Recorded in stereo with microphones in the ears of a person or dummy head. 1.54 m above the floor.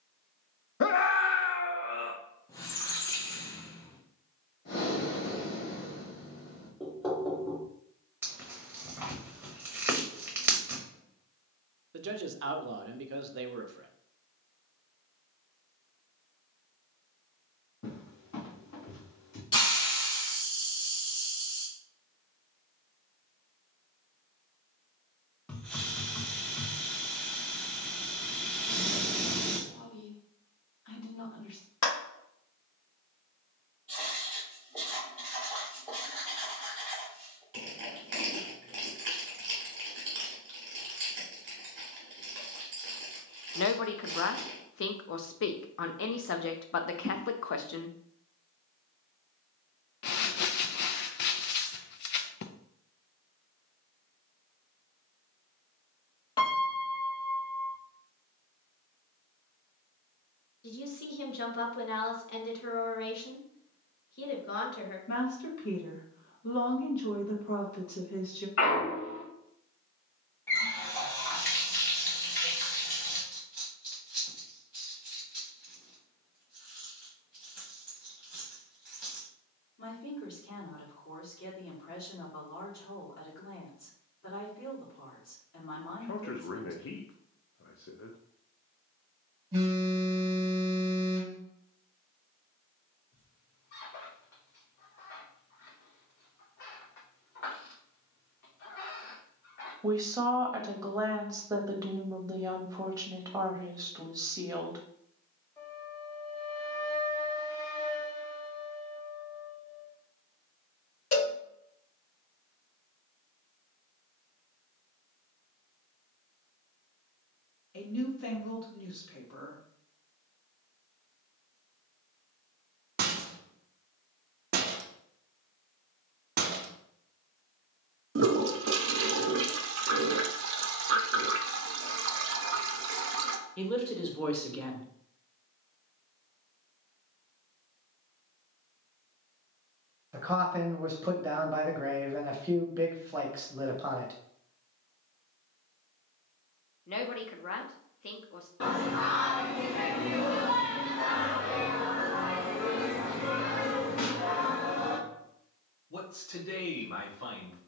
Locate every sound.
0.8 s a scream: 80° left, 0.6 m; by 2.1 s 60° left (ahead or behind), 1.3 m
2.5 s a squeak: 15° left (ahead or behind), 0.6 m
4.7 s breathing: 55° left (ahead or behind), 2.5 m
6.8 s knocking: centre (ahead or behind), 0.6 m
8.2 s tearing paper: 10° right (ahead or behind), 0.7 m
11.9 s a man speaking: 75° right (ahead or behind), 0.6 m
17.8 s a cupboard door: 65° left (ahead or behind), 1.2 m
19.5 s a hiss: 30° left (ahead or behind), 1.8 m
25.5 s a hiss: 5° left (ahead or behind), 0.5 m
29.7 s a woman speaking: 80° left, 2.0 m
31.8 s a clap: 80° left, 2 m
33.9 s writing: 5° left (ahead or behind), 1.2 m
37.5 s crushing: 30° right (ahead or behind), 1.2 m
43.5 s a woman speaking: 70° left (ahead or behind), 0.6 m
47.0 s a whoosh: 35° left (ahead or behind), 2 m
50.0 s crumpling: 65° left (ahead or behind), 0.5 m
56.4 s a piano: 25° left (ahead or behind), 1.1 m
60.6 s a woman speaking: 60° left (ahead or behind), 1.3 m
65.1 s a woman speaking: 65° left (ahead or behind), 1.4 m
68.6 s a clunk: 75° left (ahead or behind), 2.5 m
70.5 s a running tap: 10° left (ahead or behind), 1.2 m
73.3 s a dropped coin: 10° left (ahead or behind), 1.2 m
79.8 s a woman speaking: 70° left (ahead or behind), 2.5 m
85.9 s a man speaking: 70° left (ahead or behind), 0.6 m
89.5 s a phone buzzing: 25° right (ahead or behind), 1.1 m
93.1 s a squeak: 55° left (ahead or behind), 1.5 m
99.8 s a woman speaking: 15° right (ahead or behind), 0.8 m
105.6 s a flute: 10° left (ahead or behind), 1.1 m
111.1 s a cowbell: 45° left (ahead or behind), 1.6 m
117.7 s a woman speaking: 85° left, 2 m
123.0 s a rattle: 50° right (ahead or behind), 0.5 m
128.2 s a toilet flushing: 80° right, 0.6 m
133.6 s a man speaking: 5° left (ahead or behind), 1.2 m
140.1 s a man speaking: 20° right (ahead or behind), 1.0 m
146.9 s a woman speaking: 45° left (ahead or behind), 0.7 m
148.6 s singing: 65° left (ahead or behind), 1.5 m
154.0 s a snare drum: 45° left (ahead or behind), 0.8 m
155.9 s a man speaking: 75° left (ahead or behind), 1.7 m